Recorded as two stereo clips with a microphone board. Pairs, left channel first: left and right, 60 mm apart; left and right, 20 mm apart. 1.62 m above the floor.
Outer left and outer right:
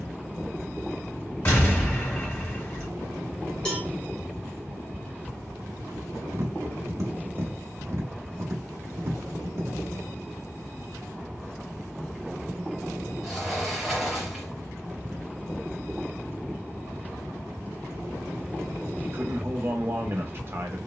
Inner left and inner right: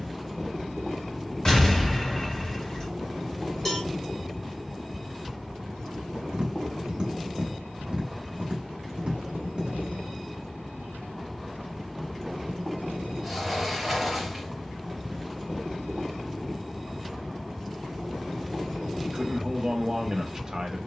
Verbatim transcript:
Couldn't hold on long enough to tie it.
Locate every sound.
1.4 s an explosion: 40° left (ahead or behind), 1.6 m
3.6 s a cowbell: 15° left (ahead or behind), 0.8 m
6.3 s tapping: 55° right (ahead or behind), 0.9 m
13.2 s a sliding door: 5° left (ahead or behind), 1.1 m
19.0 s a man speaking: 45° right (ahead or behind), 0.8 m